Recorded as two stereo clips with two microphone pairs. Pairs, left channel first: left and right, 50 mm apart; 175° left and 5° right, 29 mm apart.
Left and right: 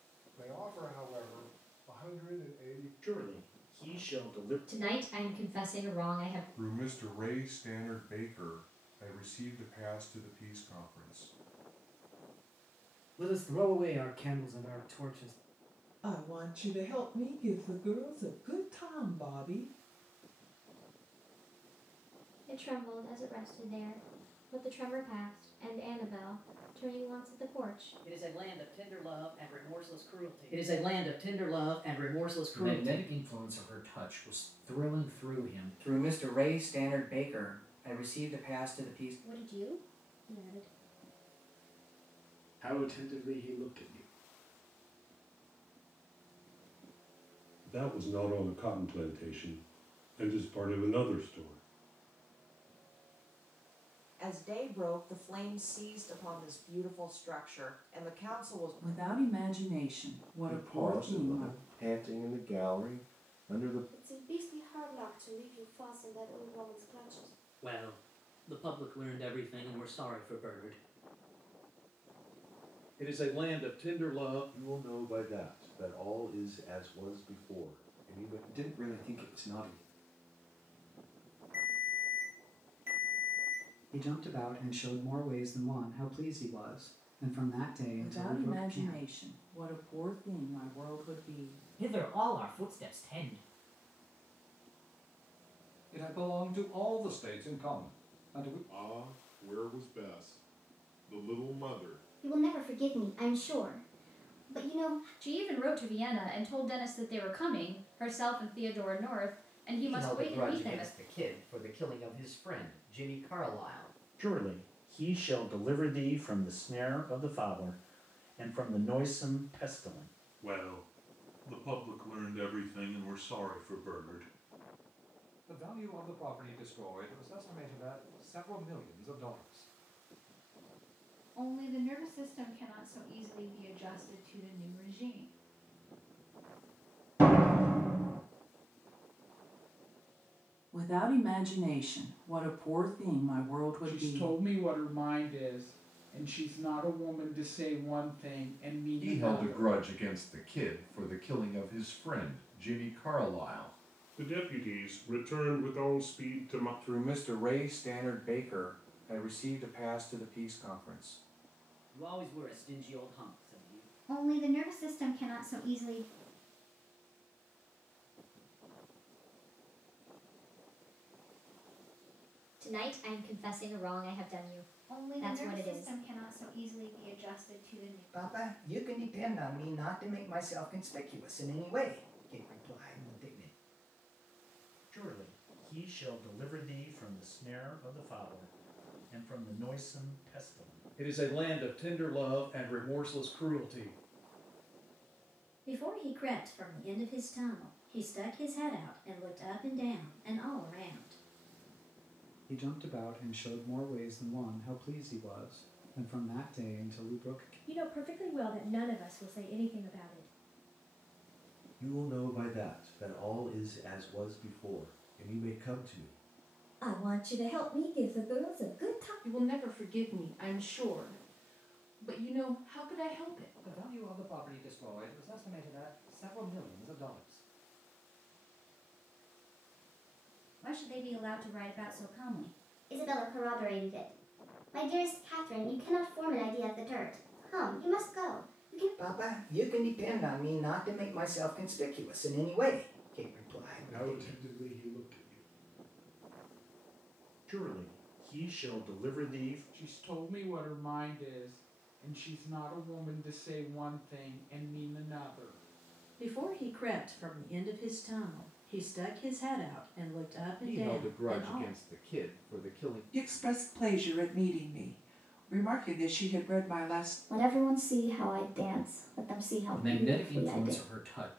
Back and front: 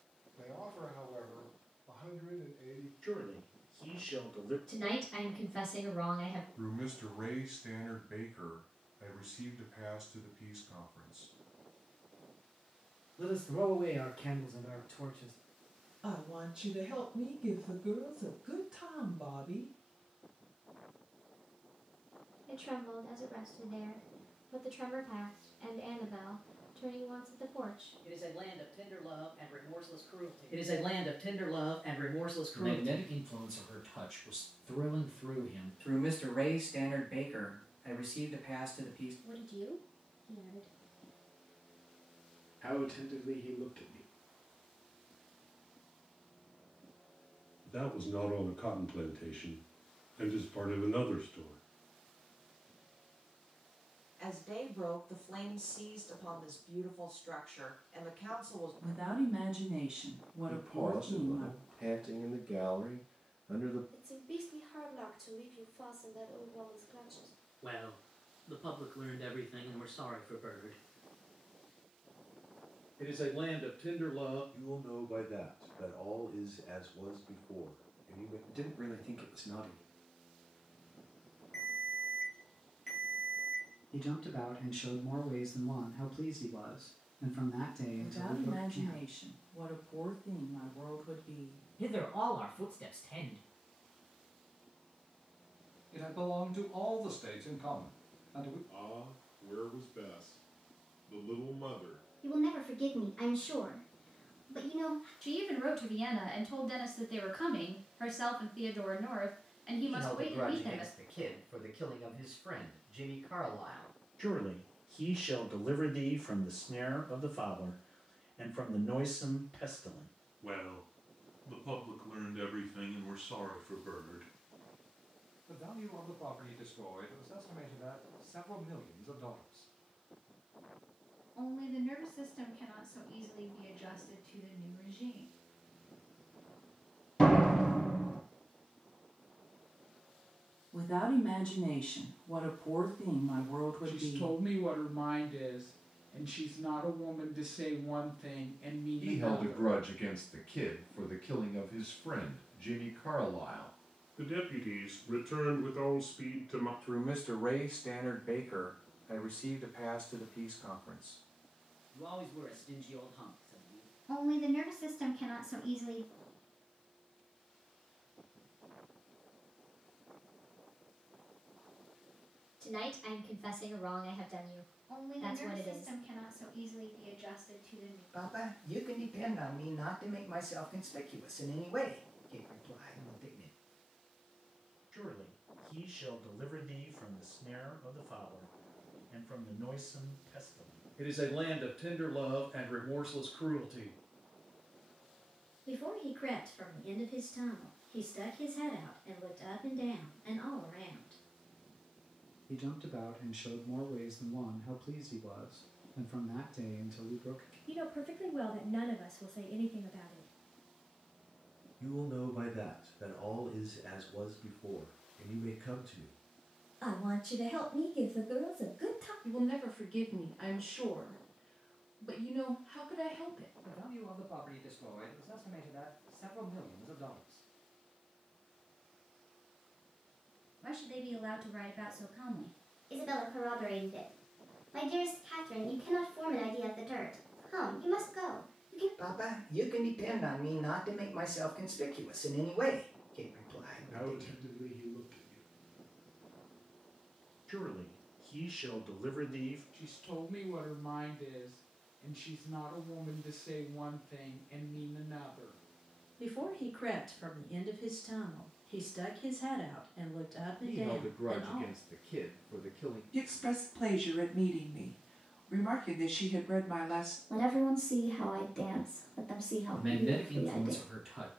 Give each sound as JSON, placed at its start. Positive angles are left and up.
{"t": 0.4, "sound": "a man speaking", "azimuth_deg": -105, "distance_m": 1.9}
{"t": 3.0, "sound": "a man speaking", "azimuth_deg": 130, "distance_m": 1.7}
{"t": 4.7, "sound": "a woman speaking", "azimuth_deg": -115, "distance_m": 1.4}
{"t": 6.6, "sound": "a man speaking", "azimuth_deg": 70, "distance_m": 1.3}
{"t": 13.2, "sound": "a man speaking", "azimuth_deg": -175, "distance_m": 1.4}
{"t": 16.0, "sound": "a woman speaking", "azimuth_deg": -65, "distance_m": 1.3}
{"t": 22.5, "sound": "a woman speaking", "azimuth_deg": -40, "distance_m": 1.5}
{"t": 28.0, "sound": "a man speaking", "azimuth_deg": -135, "distance_m": 1.9}
{"t": 30.5, "sound": "a man speaking", "azimuth_deg": -150, "distance_m": 1.5}
{"t": 32.5, "sound": "a man speaking", "azimuth_deg": -110, "distance_m": 1.9}
{"t": 35.8, "sound": "a man speaking", "azimuth_deg": -115, "distance_m": 1.8}
{"t": 39.2, "sound": "a woman speaking", "azimuth_deg": 50, "distance_m": 1.4}
{"t": 42.6, "sound": "a man speaking", "azimuth_deg": 145, "distance_m": 2.0}
{"t": 47.6, "sound": "a man speaking", "azimuth_deg": -135, "distance_m": 1.4}
{"t": 54.2, "sound": "a woman speaking", "azimuth_deg": -135, "distance_m": 2.0}
{"t": 58.8, "sound": "a woman speaking", "azimuth_deg": -25, "distance_m": 1.2}
{"t": 60.5, "sound": "a man speaking", "azimuth_deg": -65, "distance_m": 1.4}
{"t": 63.9, "sound": "a woman speaking", "azimuth_deg": -95, "distance_m": 1.9}
{"t": 67.6, "sound": "a man speaking", "azimuth_deg": 160, "distance_m": 1.4}
{"t": 73.0, "sound": "a man speaking", "azimuth_deg": 155, "distance_m": 1.3}
{"t": 74.5, "sound": "a man speaking", "azimuth_deg": -125, "distance_m": 1.8}
{"t": 78.5, "sound": "a man speaking", "azimuth_deg": -80, "distance_m": 1.6}
{"t": 81.5, "sound": "a ringtone", "azimuth_deg": -115, "distance_m": 1.1}
{"t": 83.9, "sound": "a man speaking", "azimuth_deg": -150, "distance_m": 1.1}
{"t": 88.0, "sound": "a woman speaking", "azimuth_deg": -105, "distance_m": 1.7}
{"t": 91.8, "sound": "a man speaking", "azimuth_deg": -160, "distance_m": 1.7}
{"t": 95.9, "sound": "a man speaking", "azimuth_deg": -85, "distance_m": 1.9}
{"t": 98.7, "sound": "a man speaking", "azimuth_deg": -160, "distance_m": 1.4}
{"t": 102.2, "sound": "a woman speaking", "azimuth_deg": 160, "distance_m": 1.7}
{"t": 105.2, "sound": "a woman speaking", "azimuth_deg": 150, "distance_m": 1.2}
{"t": 109.8, "sound": "a man speaking", "azimuth_deg": 55, "distance_m": 1.3}
{"t": 114.2, "sound": "a man speaking", "azimuth_deg": -135, "distance_m": 1.9}
{"t": 120.4, "sound": "a man speaking", "azimuth_deg": -40, "distance_m": 1.3}
{"t": 125.5, "sound": "a man speaking", "azimuth_deg": -150, "distance_m": 1.1}
{"t": 131.3, "sound": "a woman speaking", "azimuth_deg": -145, "distance_m": 1.4}
{"t": 137.2, "sound": "a door slam", "azimuth_deg": -120, "distance_m": 2.0}
{"t": 140.7, "sound": "a woman speaking", "azimuth_deg": -155, "distance_m": 1.2}
{"t": 143.8, "sound": "a woman speaking", "azimuth_deg": -80, "distance_m": 1.3}
{"t": 149.0, "sound": "a man speaking", "azimuth_deg": -175, "distance_m": 1.7}
{"t": 154.2, "sound": "a man speaking", "azimuth_deg": 105, "distance_m": 1.2}
{"t": 156.8, "sound": "a man speaking", "azimuth_deg": 165, "distance_m": 1.5}
{"t": 161.9, "sound": "a man speaking", "azimuth_deg": -145, "distance_m": 1.6}
{"t": 164.1, "sound": "a woman speaking", "azimuth_deg": -50, "distance_m": 1.7}
{"t": 172.6, "sound": "a woman speaking", "azimuth_deg": -145, "distance_m": 1.7}
{"t": 174.9, "sound": "a woman speaking", "azimuth_deg": -85, "distance_m": 1.6}
{"t": 178.1, "sound": "a man speaking", "azimuth_deg": -140, "distance_m": 1.4}
{"t": 184.9, "sound": "a man speaking", "azimuth_deg": 45, "distance_m": 1.1}
{"t": 191.0, "sound": "a man speaking", "azimuth_deg": 70, "distance_m": 1.2}
{"t": 195.7, "sound": "a woman speaking", "azimuth_deg": 175, "distance_m": 1.5}
{"t": 202.5, "sound": "a man speaking", "azimuth_deg": 85, "distance_m": 1.1}
{"t": 207.7, "sound": "a woman speaking", "azimuth_deg": 125, "distance_m": 1.1}
{"t": 211.8, "sound": "a man speaking", "azimuth_deg": 75, "distance_m": 1.3}
{"t": 216.8, "sound": "a woman speaking", "azimuth_deg": 105, "distance_m": 1.2}
{"t": 219.2, "sound": "a woman speaking", "azimuth_deg": 105, "distance_m": 1.3}
{"t": 223.6, "sound": "a man speaking", "azimuth_deg": -145, "distance_m": 2.0}
{"t": 230.6, "sound": "a woman speaking", "azimuth_deg": 50, "distance_m": 1.5}
{"t": 232.9, "sound": "a woman speaking", "azimuth_deg": -65, "distance_m": 1.1}
{"t": 239.0, "sound": "a man speaking", "azimuth_deg": -125, "distance_m": 2.0}
{"t": 243.9, "sound": "a man speaking", "azimuth_deg": 105, "distance_m": 1.5}
{"t": 247.5, "sound": "a man speaking", "azimuth_deg": -100, "distance_m": 1.2}
{"t": 249.7, "sound": "a woman speaking", "azimuth_deg": -110, "distance_m": 1.8}
{"t": 256.2, "sound": "a woman speaking", "azimuth_deg": -105, "distance_m": 1.1}
{"t": 260.6, "sound": "a man speaking", "azimuth_deg": 40, "distance_m": 1.4}
{"t": 263.1, "sound": "a woman speaking", "azimuth_deg": 110, "distance_m": 1.8}
{"t": 267.3, "sound": "a woman speaking", "azimuth_deg": -125, "distance_m": 1.6}
{"t": 269.8, "sound": "a man speaking", "azimuth_deg": 20, "distance_m": 1.3}